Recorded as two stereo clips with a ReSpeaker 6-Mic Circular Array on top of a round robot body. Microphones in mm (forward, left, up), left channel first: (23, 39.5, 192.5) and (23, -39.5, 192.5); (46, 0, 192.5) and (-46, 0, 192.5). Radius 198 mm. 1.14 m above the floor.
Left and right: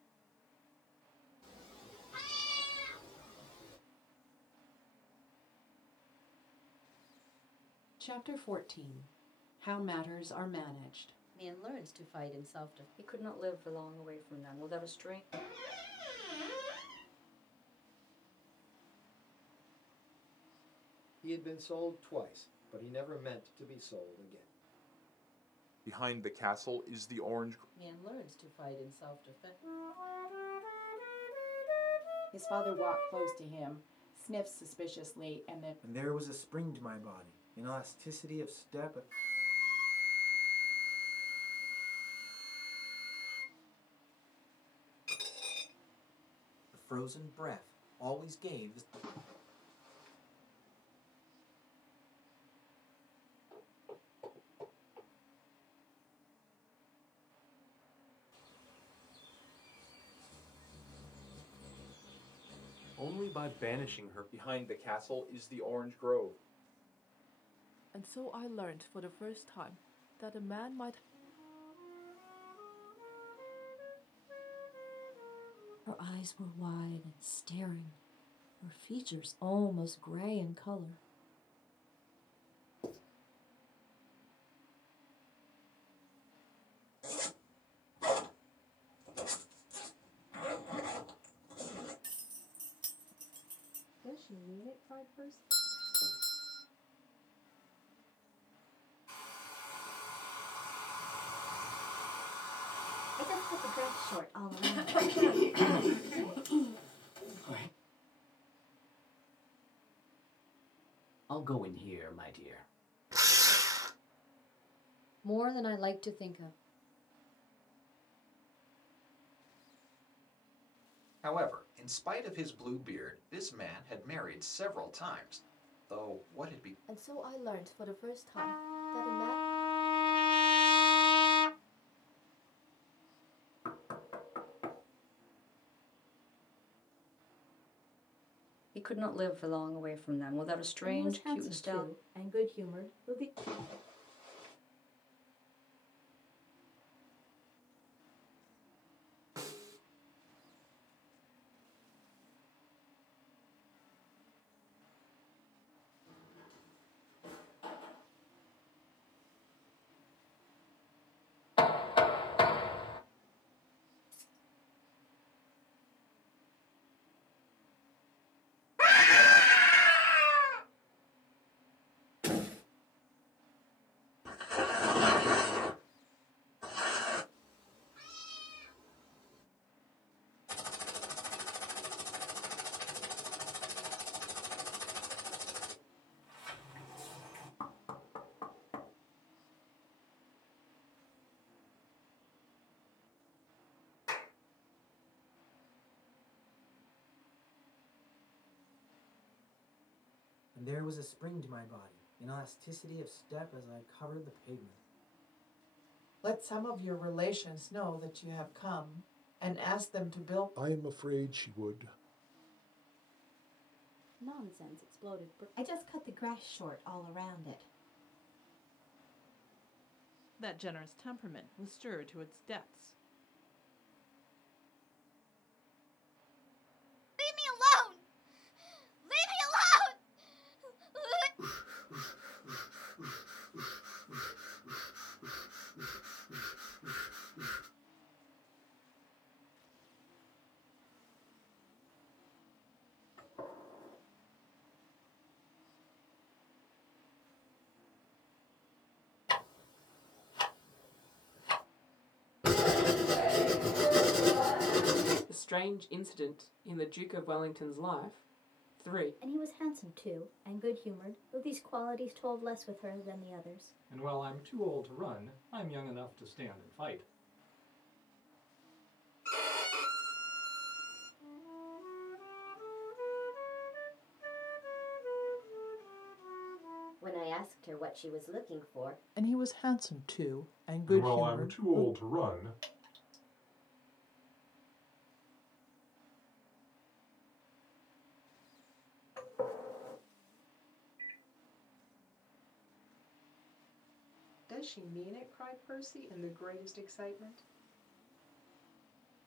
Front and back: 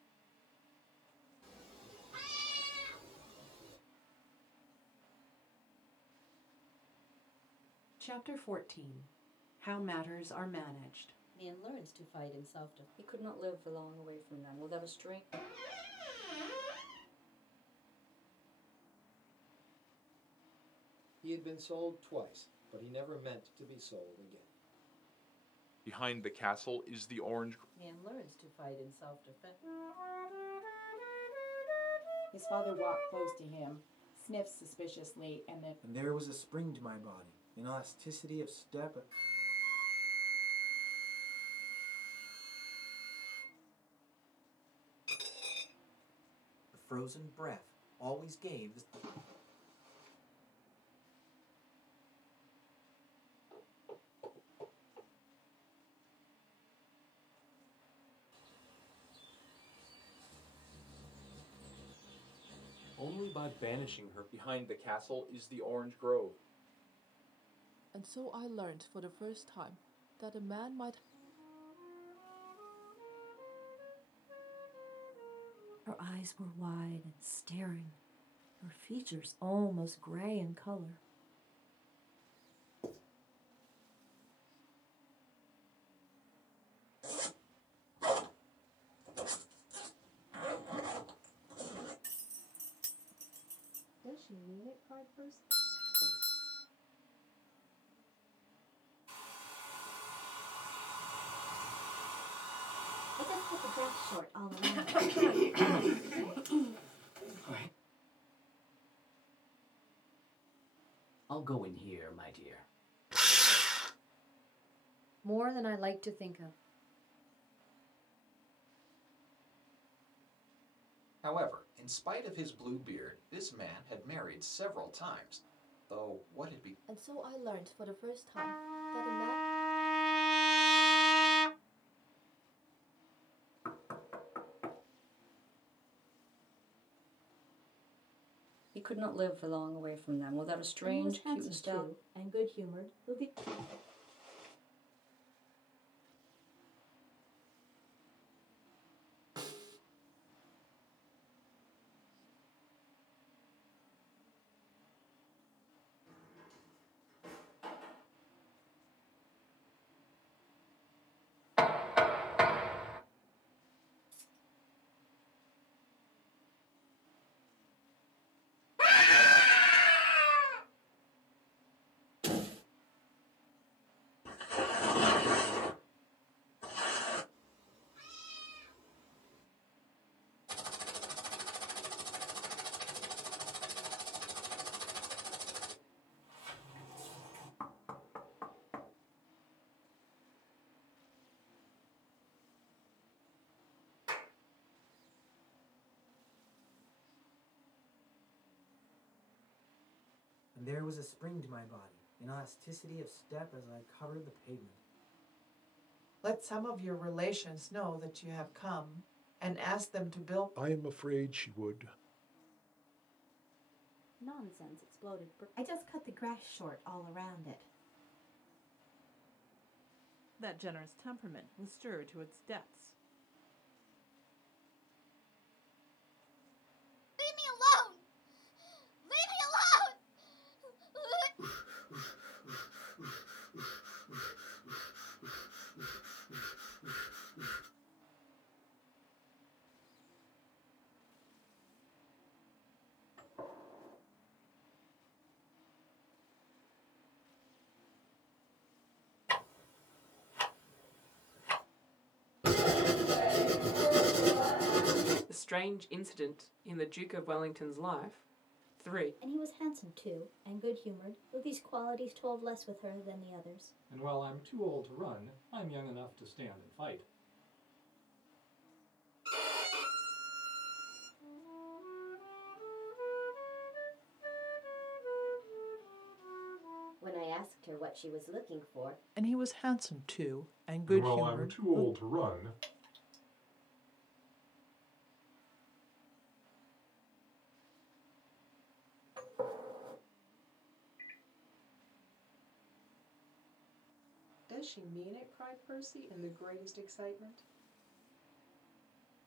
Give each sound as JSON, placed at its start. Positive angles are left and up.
{"t": 1.4, "sound": "a cat meowing", "azimuth_deg": -65, "distance_m": 0.5}
{"t": 8.0, "sound": "a woman speaking", "azimuth_deg": 65, "distance_m": 1.0}
{"t": 11.3, "sound": "a woman speaking", "azimuth_deg": -5, "distance_m": 0.9}
{"t": 13.0, "sound": "a woman speaking", "azimuth_deg": 170, "distance_m": 1.5}
{"t": 15.3, "sound": "a squeak", "azimuth_deg": 55, "distance_m": 0.5}
{"t": 21.2, "sound": "a man speaking", "azimuth_deg": 160, "distance_m": 1.2}
{"t": 25.9, "sound": "a man speaking", "azimuth_deg": -75, "distance_m": 0.6}
{"t": 27.8, "sound": "a woman speaking", "azimuth_deg": 70, "distance_m": 1.6}
{"t": 29.6, "sound": "a flute", "azimuth_deg": 75, "distance_m": 1.7}
{"t": 32.3, "sound": "a woman speaking", "azimuth_deg": 5, "distance_m": 0.6}
{"t": 35.8, "sound": "a man speaking", "azimuth_deg": -155, "distance_m": 1.5}
{"t": 39.1, "sound": "a flute", "azimuth_deg": 155, "distance_m": 1.9}
{"t": 45.1, "sound": "a dropped coin", "azimuth_deg": 45, "distance_m": 1.0}
{"t": 46.7, "sound": "a man speaking", "azimuth_deg": 50, "distance_m": 1.3}
{"t": 48.9, "sound": "a splash", "azimuth_deg": 180, "distance_m": 2.0}
{"t": 53.5, "sound": "footsteps", "azimuth_deg": 60, "distance_m": 1.1}
{"t": 58.3, "sound": "a bird", "azimuth_deg": 140, "distance_m": 2.5}
{"t": 63.0, "sound": "a man speaking", "azimuth_deg": 25, "distance_m": 0.8}
{"t": 64.3, "sound": "a man speaking", "azimuth_deg": 150, "distance_m": 1.8}
{"t": 67.9, "sound": "a woman speaking", "azimuth_deg": 155, "distance_m": 0.5}
{"t": 71.1, "sound": "a flute", "azimuth_deg": 150, "distance_m": 2.0}
{"t": 75.9, "sound": "a woman speaking", "azimuth_deg": 110, "distance_m": 0.7}
{"t": 82.8, "sound": "writing", "azimuth_deg": 115, "distance_m": 1.1}
{"t": 87.0, "sound": "a zipper", "azimuth_deg": 135, "distance_m": 1.4}
{"t": 92.0, "sound": "keys jangling", "azimuth_deg": -120, "distance_m": 0.6}
{"t": 94.0, "sound": "a woman speaking", "azimuth_deg": 140, "distance_m": 1.4}
{"t": 95.5, "sound": "a doorbell", "azimuth_deg": 70, "distance_m": 1.0}
{"t": 99.1, "sound": "a hair dryer", "azimuth_deg": 150, "distance_m": 2.5}
{"t": 103.2, "sound": "a woman speaking", "azimuth_deg": 160, "distance_m": 1.1}
{"t": 104.5, "sound": "throat clearing", "azimuth_deg": 100, "distance_m": 1.6}
{"t": 111.3, "sound": "a man speaking", "azimuth_deg": 50, "distance_m": 0.6}
{"t": 113.1, "sound": "a drill", "azimuth_deg": -100, "distance_m": 0.8}
{"t": 115.2, "sound": "a woman speaking", "azimuth_deg": 110, "distance_m": 0.7}
{"t": 121.2, "sound": "a man speaking", "azimuth_deg": -170, "distance_m": 1.7}
{"t": 126.9, "sound": "a woman speaking", "azimuth_deg": 140, "distance_m": 0.9}
{"t": 128.4, "sound": "a trumpet", "azimuth_deg": 90, "distance_m": 0.9}
{"t": 133.7, "sound": "knocking", "azimuth_deg": 60, "distance_m": 1.3}
{"t": 138.8, "sound": "a woman speaking", "azimuth_deg": 170, "distance_m": 1.1}
{"t": 140.8, "sound": "a woman speaking", "azimuth_deg": -155, "distance_m": 0.8}
{"t": 143.4, "sound": "a splash", "azimuth_deg": 95, "distance_m": 1.3}
{"t": 149.4, "sound": "a snare drum", "azimuth_deg": -135, "distance_m": 0.6}
{"t": 156.1, "sound": "a drawer", "azimuth_deg": 85, "distance_m": 1.1}
{"t": 161.6, "sound": "knocking", "azimuth_deg": 95, "distance_m": 0.8}
{"t": 164.1, "sound": "a dropped coin", "azimuth_deg": 145, "distance_m": 1.8}
{"t": 168.8, "sound": "a scream", "azimuth_deg": 30, "distance_m": 0.5}
{"t": 172.2, "sound": "a door slam", "azimuth_deg": -155, "distance_m": 1.1}
{"t": 174.2, "sound": "tearing paper", "azimuth_deg": -5, "distance_m": 0.8}
{"t": 177.3, "sound": "a cat meowing", "azimuth_deg": 165, "distance_m": 0.8}
{"t": 180.5, "sound": "typing on a keyboard", "azimuth_deg": 145, "distance_m": 2.5}
{"t": 186.1, "sound": "a sliding door", "azimuth_deg": -175, "distance_m": 1.5}
{"t": 187.6, "sound": "knocking", "azimuth_deg": 75, "distance_m": 0.7}
{"t": 194.1, "sound": "a clap", "azimuth_deg": 140, "distance_m": 1.9}
{"t": 200.6, "sound": "a man speaking", "azimuth_deg": 60, "distance_m": 1.7}
{"t": 206.2, "sound": "a woman speaking", "azimuth_deg": 95, "distance_m": 1.5}
{"t": 210.6, "sound": "a man speaking", "azimuth_deg": -105, "distance_m": 0.6}
{"t": 214.2, "sound": "a woman speaking", "azimuth_deg": -65, "distance_m": 0.6}
{"t": 215.6, "sound": "a woman speaking", "azimuth_deg": 65, "distance_m": 1.7}
{"t": 220.4, "sound": "a woman speaking", "azimuth_deg": 155, "distance_m": 0.6}
{"t": 227.2, "sound": "a shout", "azimuth_deg": -10, "distance_m": 0.6}
{"t": 231.4, "sound": "breathing", "azimuth_deg": -15, "distance_m": 0.6}
{"t": 236.7, "sound": "a whoosh", "azimuth_deg": 125, "distance_m": 1.8}
{"t": 243.2, "sound": "a gunshot", "azimuth_deg": 125, "distance_m": 1.9}
{"t": 249.3, "sound": "ticking", "azimuth_deg": 65, "distance_m": 1.6}
{"t": 252.4, "sound": "writing", "azimuth_deg": -165, "distance_m": 0.9}
{"t": 255.3, "sound": "a woman speaking", "azimuth_deg": 90, "distance_m": 1.1}
{"t": 259.2, "sound": "a woman speaking", "azimuth_deg": -160, "distance_m": 1.1}
{"t": 263.9, "sound": "a man speaking", "azimuth_deg": -160, "distance_m": 1.5}
{"t": 269.2, "sound": "a violin", "azimuth_deg": 150, "distance_m": 1.7}
{"t": 271.2, "sound": "a flute", "azimuth_deg": 35, "distance_m": 0.8}
{"t": 277.0, "sound": "a woman speaking", "azimuth_deg": 165, "distance_m": 1.5}
{"t": 279.2, "sound": "a woman speaking", "azimuth_deg": 90, "distance_m": 0.6}
{"t": 280.9, "sound": "a man speaking", "azimuth_deg": 150, "distance_m": 2.0}
{"t": 282.6, "sound": "dripping", "azimuth_deg": -140, "distance_m": 0.8}
{"t": 289.2, "sound": "a gunshot", "azimuth_deg": 145, "distance_m": 1.4}
{"t": 291.0, "sound": "a microwave", "azimuth_deg": -60, "distance_m": 0.6}
{"t": 294.5, "sound": "a woman speaking", "azimuth_deg": 170, "distance_m": 1.6}